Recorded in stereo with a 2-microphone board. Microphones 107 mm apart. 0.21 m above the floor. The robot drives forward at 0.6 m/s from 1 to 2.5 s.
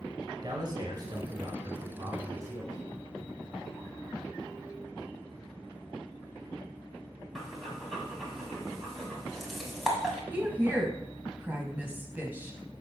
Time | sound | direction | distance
0.4 | a man speaking | 40° right (ahead or behind) | 2.0 m
7.3 | breathing | centre (ahead or behind) | 1.7 m
10.3 | a woman speaking | 20° right (ahead or behind) | 1.2 m